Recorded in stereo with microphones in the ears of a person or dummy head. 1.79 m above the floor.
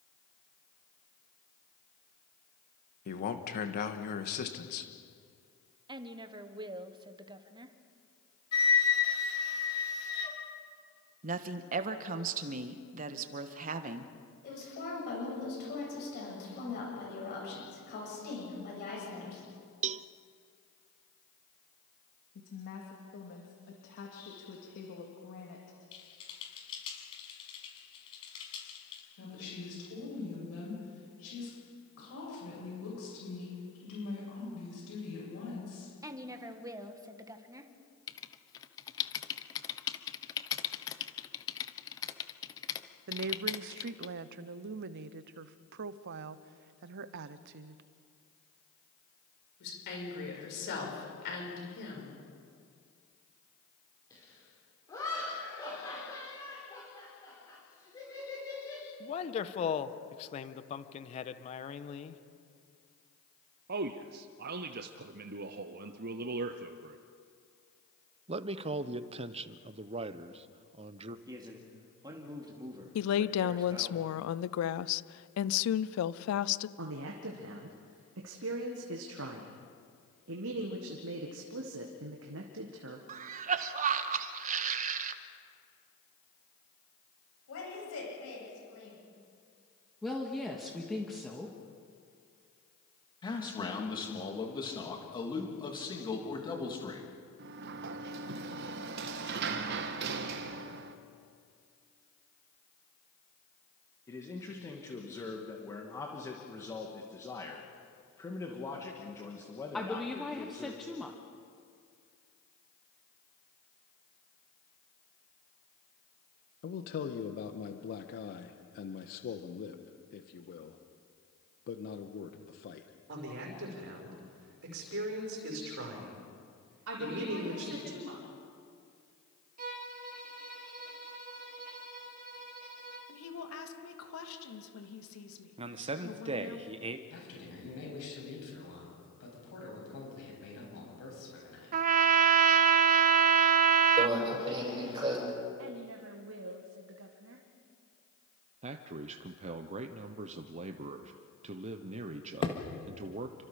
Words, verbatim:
He won't turn down your assistance. And you never will, said the governor. Nothing ever comes to me that is worth having. It was formed by one of those torrents of stones flung out by the eruptions, called Sting by the Icelanders. Its massive filaments attached it to a table of granite. Now that she has told me of them, she as confidently looks to me to do my obvious duty at once. And you never will, said the governor. The neighboring street lantern illuminated her profile and her attitude. She was angry at herself and him. Wonderful! Exclaimed the Pumpkinhead admiringly. Oh yes, I only just put him into a hole and threw a little earth over it. Let me call the attention of the riders on Jer- He is an unmoved mover. He lay down once more on the grass and soon fell fast. On the active hand, experience is triumph, a meaning which is made explicit in the connected term. What is it, basically? Well, yes, we think so. Pass round the small of the stalk a loop of single or double string. It is interesting to observe that where an opposite result is desired, primitive logic enjoins the weather. I believe I have said too much. I will tell you about my black eye and my swollen lip, if you will, but not a word of the fight. On the active hand, experience is triumph. I believe I have said too much. When he sees me. And on the seventh day, he ate. After dinner, you may wish to leave for a while, but the porter will probably have made up all the berths for the night. And you never will, said the governor. Factories compel great numbers of laborers to live near each other and to work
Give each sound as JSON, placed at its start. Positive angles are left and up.
{"t": 3.0, "sound": "a man speaking", "side_deg": 50, "distance_m": 1.6}
{"t": 5.9, "sound": "a woman speaking", "side_deg": -25, "distance_m": 1.4}
{"t": 8.5, "sound": "a flute", "side_deg": 25, "distance_m": 5.0}
{"t": 11.2, "sound": "a woman speaking", "side_deg": -45, "distance_m": 1.3}
{"t": 14.4, "sound": "a woman speaking", "side_deg": 60, "distance_m": 7.5}
{"t": 19.8, "sound": "a cowbell", "side_deg": -40, "distance_m": 0.5}
{"t": 22.4, "sound": "a woman speaking", "side_deg": 60, "distance_m": 2.5}
{"t": 25.9, "sound": "typing on a keyboard", "side_deg": 30, "distance_m": 6.5}
{"t": 29.2, "sound": "a woman speaking", "side_deg": 85, "distance_m": 9.5}
{"t": 36.0, "sound": "a woman speaking", "side_deg": -20, "distance_m": 1.8}
{"t": 38.1, "sound": "writing", "side_deg": 20, "distance_m": 1.1}
{"t": 43.1, "sound": "a woman speaking", "side_deg": -60, "distance_m": 0.8}
{"t": 49.6, "sound": "a woman speaking", "side_deg": 65, "distance_m": 6.5}
{"t": 54.1, "sound": "laughter", "side_deg": 25, "distance_m": 5.5}
{"t": 59.0, "sound": "a man speaking", "side_deg": 30, "distance_m": 1.2}
{"t": 63.7, "sound": "a man speaking", "side_deg": -55, "distance_m": 0.9}
{"t": 68.3, "sound": "a man speaking", "side_deg": -35, "distance_m": 0.9}
{"t": 71.3, "sound": "a man speaking", "side_deg": -25, "distance_m": 2.5}
{"t": 73.0, "sound": "a woman speaking", "side_deg": 80, "distance_m": 0.6}
{"t": 76.8, "sound": "a man speaking", "side_deg": -75, "distance_m": 1.8}
{"t": 83.1, "sound": "a cough", "side_deg": -45, "distance_m": 1.5}
{"t": 87.5, "sound": "a woman speaking", "side_deg": 85, "distance_m": 9.5}
{"t": 90.0, "sound": "a woman speaking", "side_deg": 0, "distance_m": 2.0}
{"t": 93.2, "sound": "a man speaking", "side_deg": 25, "distance_m": 3.0}
{"t": 97.4, "sound": "a sliding door", "side_deg": -60, "distance_m": 1.4}
{"t": 104.1, "sound": "a man speaking", "side_deg": 20, "distance_m": 2.0}
{"t": 109.7, "sound": "a woman speaking", "side_deg": 5, "distance_m": 1.3}
{"t": 116.6, "sound": "a man speaking", "side_deg": 50, "distance_m": 1.2}
{"t": 123.1, "sound": "a man speaking", "side_deg": -65, "distance_m": 5.5}
{"t": 126.9, "sound": "a woman speaking", "side_deg": -70, "distance_m": 5.0}
{"t": 129.6, "sound": "a violin", "side_deg": -45, "distance_m": 3.0}
{"t": 133.1, "sound": "a woman speaking", "side_deg": 90, "distance_m": 3.0}
{"t": 135.6, "sound": "a man speaking", "side_deg": -30, "distance_m": 1.2}
{"t": 137.1, "sound": "a man speaking", "side_deg": 85, "distance_m": 9.5}
{"t": 141.7, "sound": "a trumpet", "side_deg": -40, "distance_m": 0.5}
{"t": 144.0, "sound": "a microwave", "side_deg": -30, "distance_m": 7.5}
{"t": 145.6, "sound": "a woman speaking", "side_deg": -80, "distance_m": 1.6}
{"t": 148.6, "sound": "a man speaking", "side_deg": -40, "distance_m": 0.9}
{"t": 152.4, "sound": "hammering", "side_deg": 30, "distance_m": 1.7}